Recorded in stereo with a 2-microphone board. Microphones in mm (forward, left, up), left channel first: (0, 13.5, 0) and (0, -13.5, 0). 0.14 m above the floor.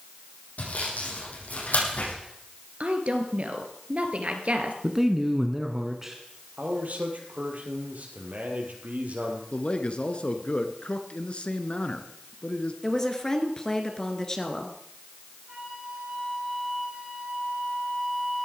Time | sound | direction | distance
0.6 | sawing | 75° left (ahead or behind) | 6.5 m
2.8 | a woman speaking | 50° right (ahead or behind) | 2.5 m
4.8 | a man speaking | 15° right (ahead or behind) | 1.3 m
6.6 | a man speaking | 70° right (ahead or behind) | 4 m
9.5 | a man speaking | 45° left (ahead or behind) | 1.7 m
12.8 | a woman speaking | 20° left (ahead or behind) | 2 m
15.5 | a flute | 25° right (ahead or behind) | 8.5 m